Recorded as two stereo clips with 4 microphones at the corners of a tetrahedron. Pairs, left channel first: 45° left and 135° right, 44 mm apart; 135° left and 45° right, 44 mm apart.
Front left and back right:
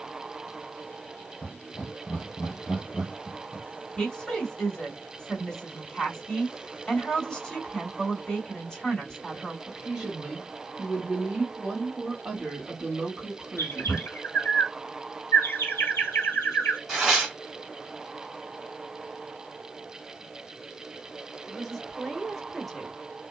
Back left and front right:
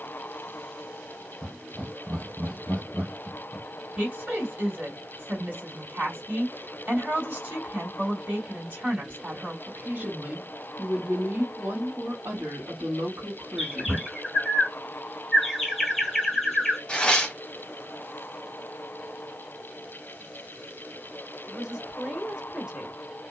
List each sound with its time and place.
1.4 s laughter: 70° left, 1.6 m; by 3.6 s 45° right, 1.6 m
4.0 s a woman speaking: 25° right, 2.0 m
9.7 s a woman speaking: 65° right, 1.8 m
13.6 s a bird: 45° left, 0.9 m
16.9 s tearing paper: 155° left, 1.2 m
21.5 s a woman speaking: 45° right, 0.8 m